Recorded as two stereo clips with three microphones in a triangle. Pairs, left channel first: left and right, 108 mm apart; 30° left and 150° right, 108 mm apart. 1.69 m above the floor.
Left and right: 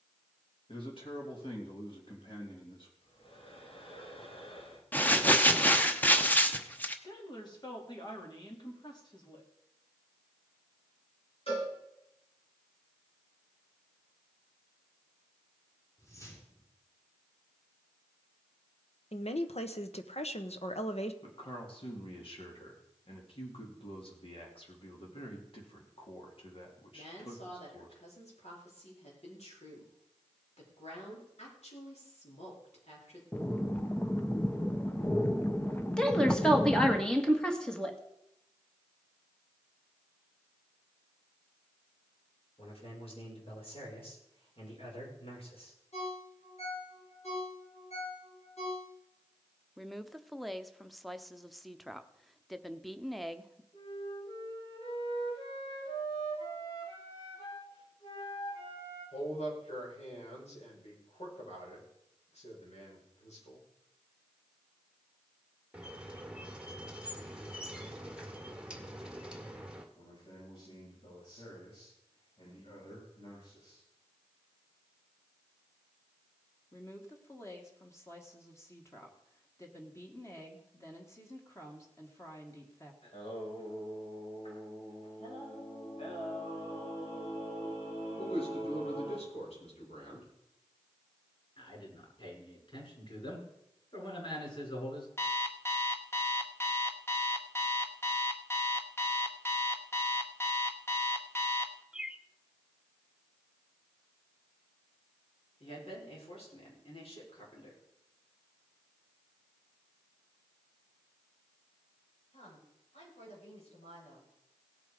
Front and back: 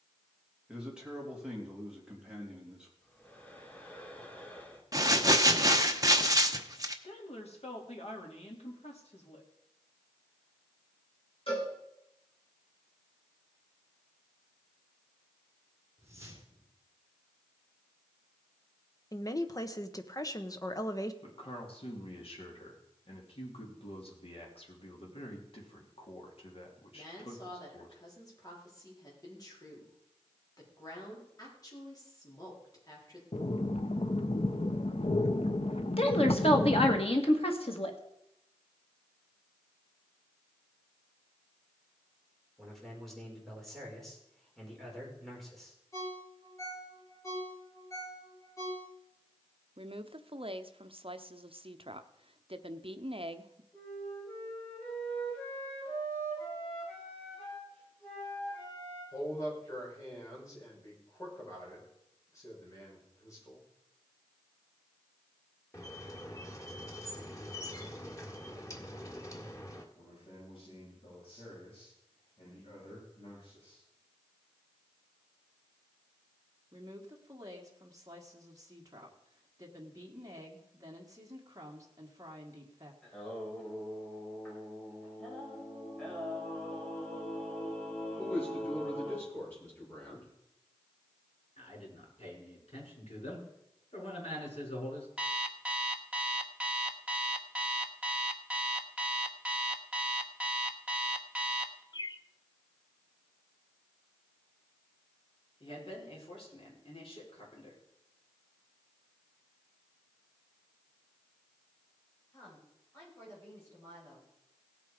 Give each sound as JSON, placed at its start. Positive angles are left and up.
{"t": 0.7, "sound": "a man speaking", "azimuth_deg": 130, "distance_m": 3.0}
{"t": 3.0, "sound": "breathing", "azimuth_deg": 105, "distance_m": 2.0}
{"t": 4.9, "sound": "crumpling", "azimuth_deg": 160, "distance_m": 1.0}
{"t": 7.0, "sound": "a woman speaking", "azimuth_deg": 40, "distance_m": 3.0}
{"t": 11.5, "sound": "a cowbell", "azimuth_deg": 60, "distance_m": 6.5}
{"t": 16.0, "sound": "a whoosh", "azimuth_deg": 150, "distance_m": 3.5}
{"t": 19.1, "sound": "a woman speaking", "azimuth_deg": 85, "distance_m": 1.1}
{"t": 21.2, "sound": "a man speaking", "azimuth_deg": 55, "distance_m": 2.5}
{"t": 26.9, "sound": "a woman speaking", "azimuth_deg": 85, "distance_m": 4.5}
{"t": 33.3, "sound": "breathing", "azimuth_deg": 20, "distance_m": 0.9}
{"t": 36.0, "sound": "a woman speaking", "azimuth_deg": 5, "distance_m": 2.0}
{"t": 42.6, "sound": "a man speaking", "azimuth_deg": 115, "distance_m": 4.5}
{"t": 45.9, "sound": "a ringtone", "azimuth_deg": 90, "distance_m": 4.5}
{"t": 49.8, "sound": "a woman speaking", "azimuth_deg": 180, "distance_m": 0.8}
{"t": 53.7, "sound": "a flute", "azimuth_deg": 95, "distance_m": 9.5}
{"t": 59.1, "sound": "a man speaking", "azimuth_deg": 90, "distance_m": 6.0}
{"t": 65.7, "sound": "a squeak", "azimuth_deg": -15, "distance_m": 1.7}
{"t": 70.0, "sound": "a man speaking", "azimuth_deg": 60, "distance_m": 7.5}
{"t": 76.7, "sound": "a woman speaking", "azimuth_deg": 155, "distance_m": 1.9}
{"t": 83.0, "sound": "singing", "azimuth_deg": 105, "distance_m": 6.0}
{"t": 88.2, "sound": "a man speaking", "azimuth_deg": 100, "distance_m": 8.0}
{"t": 91.6, "sound": "a man speaking", "azimuth_deg": 50, "distance_m": 7.0}
{"t": 95.2, "sound": "an alarm clock", "azimuth_deg": 140, "distance_m": 1.2}
{"t": 101.9, "sound": "a bird", "azimuth_deg": -10, "distance_m": 0.6}
{"t": 105.6, "sound": "a man speaking", "azimuth_deg": 60, "distance_m": 5.5}
{"t": 112.3, "sound": "a woman speaking", "azimuth_deg": 95, "distance_m": 8.0}